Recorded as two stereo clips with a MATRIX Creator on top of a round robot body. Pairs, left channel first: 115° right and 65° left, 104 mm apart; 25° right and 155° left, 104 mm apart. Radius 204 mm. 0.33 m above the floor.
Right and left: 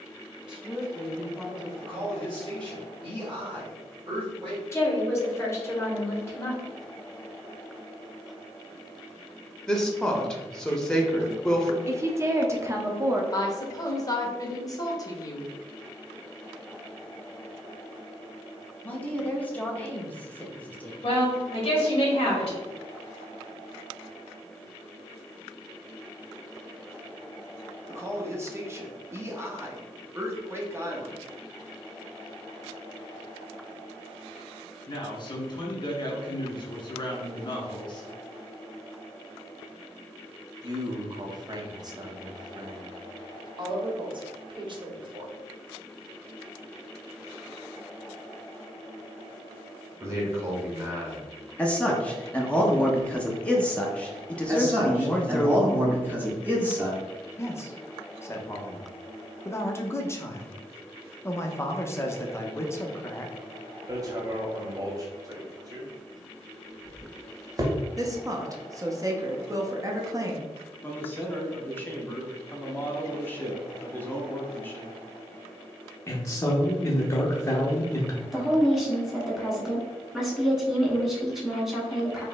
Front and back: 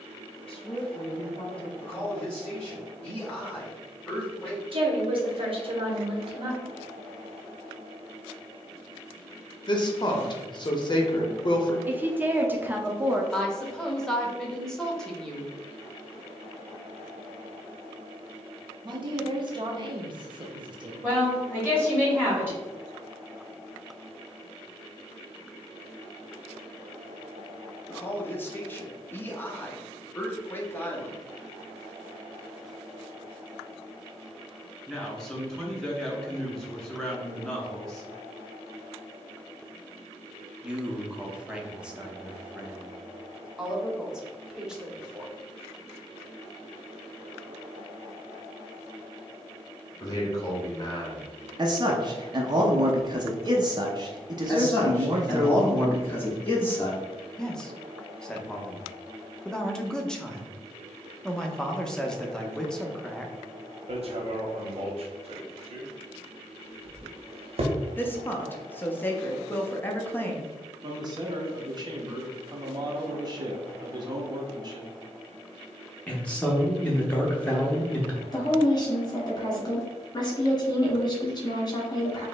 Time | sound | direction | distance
0.5 | a woman speaking | 10° right | 1.4 m
1.8 | a man speaking | 55° left | 1.9 m
4.7 | a woman speaking | 175° right | 1.6 m
9.7 | a woman speaking | 30° right | 1.0 m
11.9 | a woman speaking | 105° left | 0.9 m
13.3 | a woman speaking | 100° right | 1.2 m
18.8 | a woman speaking | 175° left | 1.3 m
21.0 | a woman speaking | 135° right | 1.7 m
27.9 | a man speaking | 30° left | 1.1 m
34.9 | a man speaking | 110° right | 1.8 m
40.6 | a man speaking | 80° left | 1.0 m
43.6 | a woman speaking | 75° left | 1.3 m
50.0 | a man speaking | 15° left | 1.6 m
51.6 | a man speaking | 175° left | 1.0 m
54.5 | a man speaking | 15° left | 1.4 m
57.4 | a man speaking | 95° right | 0.9 m
63.9 | hammering | 130° left | 0.6 m
68.0 | a woman speaking | 35° left | 0.9 m
70.8 | a man speaking | 175° right | 1.2 m
76.1 | a man speaking | 85° right | 1.0 m
78.3 | a woman speaking | 15° right | 1.7 m